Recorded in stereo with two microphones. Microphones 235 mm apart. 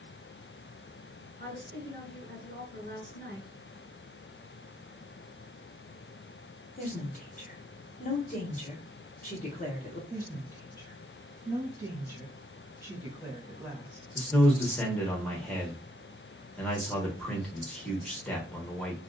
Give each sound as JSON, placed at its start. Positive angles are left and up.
{"t": 1.4, "sound": "a woman speaking", "side_deg": -40, "distance_m": 1.7}
{"t": 6.8, "sound": "a woman speaking", "side_deg": 35, "distance_m": 1.4}
{"t": 10.1, "sound": "a woman speaking", "side_deg": -10, "distance_m": 1.7}
{"t": 14.2, "sound": "a man speaking", "side_deg": 5, "distance_m": 1.3}